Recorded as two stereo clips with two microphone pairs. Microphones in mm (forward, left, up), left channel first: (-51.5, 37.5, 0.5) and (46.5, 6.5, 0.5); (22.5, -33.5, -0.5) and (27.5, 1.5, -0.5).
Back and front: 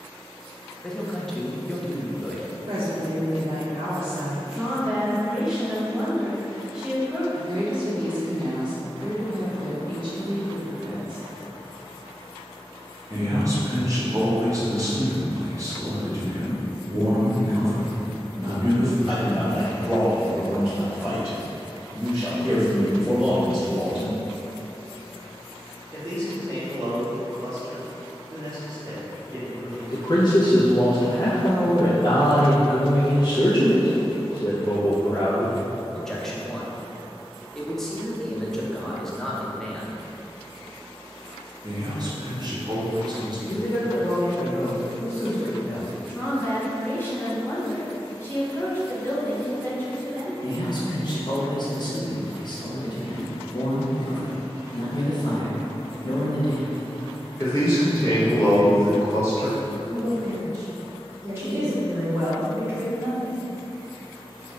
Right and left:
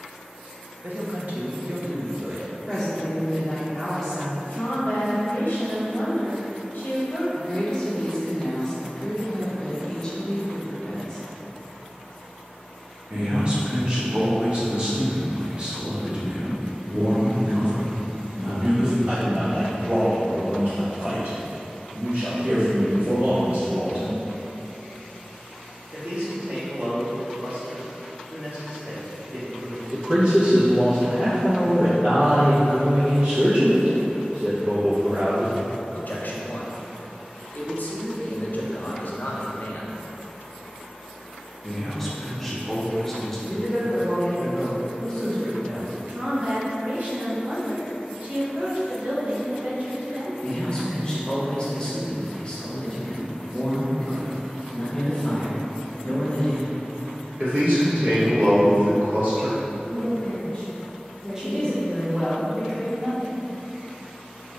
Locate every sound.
0.8 s a man speaking: 75° left, 0.6 m
2.7 s a woman speaking: 10° right, 0.5 m
4.5 s a woman speaking: 100° right, 1.0 m
7.3 s a woman speaking: 35° right, 0.5 m
13.1 s a man speaking: 30° left, 0.9 m
19.1 s a man speaking: 60° left, 1.5 m
25.9 s a man speaking: 40° left, 1.0 m
29.9 s a man speaking: 120° left, 0.5 m
35.9 s a man speaking: 115° right, 0.6 m
41.6 s a man speaking: 20° right, 0.7 m
43.5 s a man speaking: 150° right, 0.9 m
46.0 s a woman speaking: 95° left, 0.8 m
50.4 s a man speaking: 160° right, 0.8 m
57.4 s a man speaking: 100° left, 1.6 m
59.8 s a woman speaking: 45° right, 0.7 m
61.4 s a woman speaking: 25° left, 0.8 m